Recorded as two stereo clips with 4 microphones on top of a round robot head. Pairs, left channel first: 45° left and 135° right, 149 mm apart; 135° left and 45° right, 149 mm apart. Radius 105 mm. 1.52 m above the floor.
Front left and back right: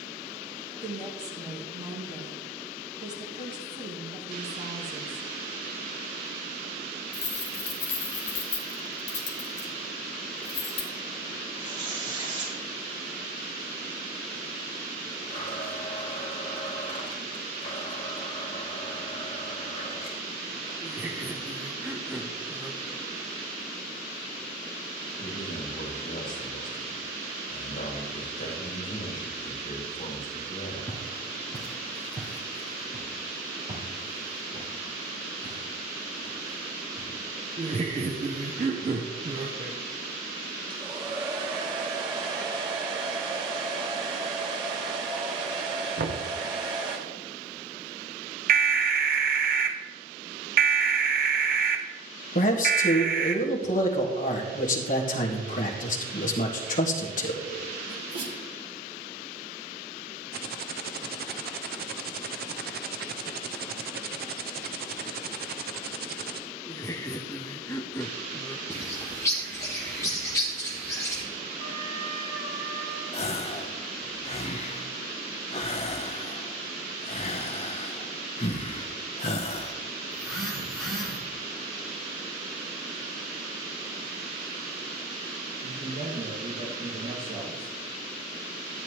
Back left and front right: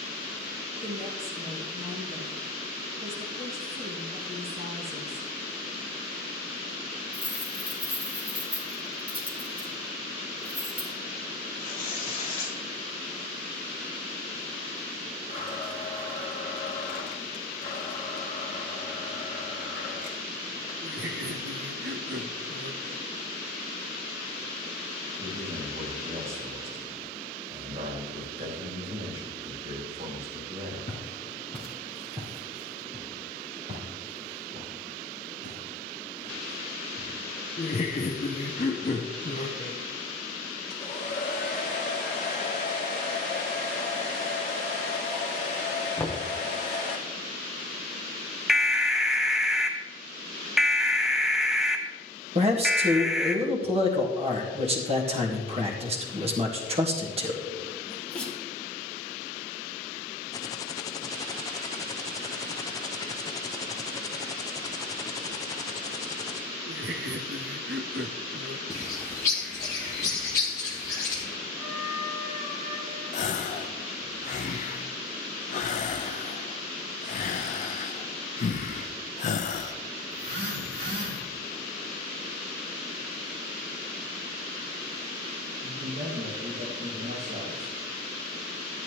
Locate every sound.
0.8 s a woman speaking: 95° right, 2.5 m
7.1 s keys jangling: 35° left, 0.8 m
11.6 s tearing paper: 175° right, 3.5 m
15.3 s a blender: 90° left, 1.5 m
20.8 s laughter: 60° right, 1.0 m
25.2 s a man speaking: 5° left, 2.5 m
30.9 s footsteps: 120° left, 1.6 m; by 37.1 s 85° right, 6 m
37.6 s laughter: 175° left, 0.6 m
40.7 s a hair dryer: 170° left, 1.2 m
46.0 s knocking: 150° right, 0.8 m
48.5 s an alarm: 130° right, 1.1 m
52.4 s a man speaking: 10° left, 1.7 m
57.9 s a sneeze: 140° right, 2.5 m
60.3 s typing on a keyboard: 155° right, 0.7 m
66.7 s laughter: 30° right, 0.6 m
68.7 s a bird: 90° left, 1.2 m
71.6 s a trumpet: 150° right, 3 m
73.1 s a gasp: 95° left, 0.5 m
80.1 s a phone buzzing: 45° right, 3 m
85.6 s a man speaking: 85° right, 2 m